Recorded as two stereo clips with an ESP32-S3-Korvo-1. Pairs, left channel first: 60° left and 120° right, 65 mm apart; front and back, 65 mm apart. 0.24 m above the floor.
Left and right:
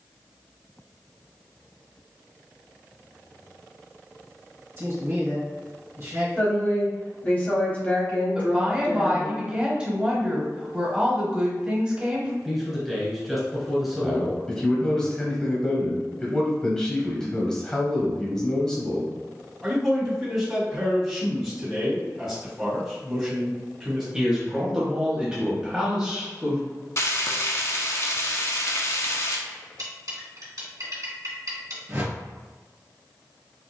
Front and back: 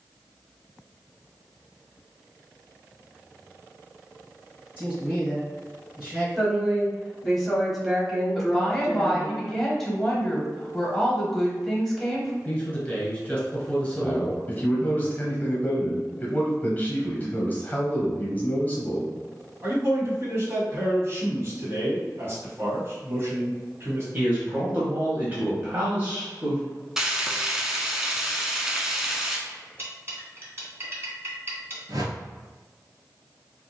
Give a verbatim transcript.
Seems to me that the shack suddenly they saw its back end But by dropped and by he down. began to wonder where all the good things came from. These were the days just before the Civil War. If you had noticed anything about him, it would have been chiefly to notice how little he was noticeable. "Are you going to finish that pair of shoes today?" asked Defarge, motioning to Mister He has brought them all into a palace of...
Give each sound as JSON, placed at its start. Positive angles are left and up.
{"t": 4.8, "sound": "a man speaking", "azimuth_deg": -110, "distance_m": 1.9}
{"t": 6.4, "sound": "a woman speaking", "azimuth_deg": 90, "distance_m": 1.1}
{"t": 8.3, "sound": "a woman speaking", "azimuth_deg": -80, "distance_m": 0.9}
{"t": 12.4, "sound": "a man speaking", "azimuth_deg": -35, "distance_m": 1.3}
{"t": 14.0, "sound": "a man speaking", "azimuth_deg": 0, "distance_m": 1.0}
{"t": 19.6, "sound": "a man speaking", "azimuth_deg": 160, "distance_m": 1.7}
{"t": 24.1, "sound": "a man speaking", "azimuth_deg": 175, "distance_m": 1.1}
{"t": 27.0, "sound": "frying", "azimuth_deg": 100, "distance_m": 0.6}
{"t": 29.5, "sound": "cutlery clinking", "azimuth_deg": -130, "distance_m": 1.5}
{"t": 31.9, "sound": "a whoosh", "azimuth_deg": -175, "distance_m": 1.1}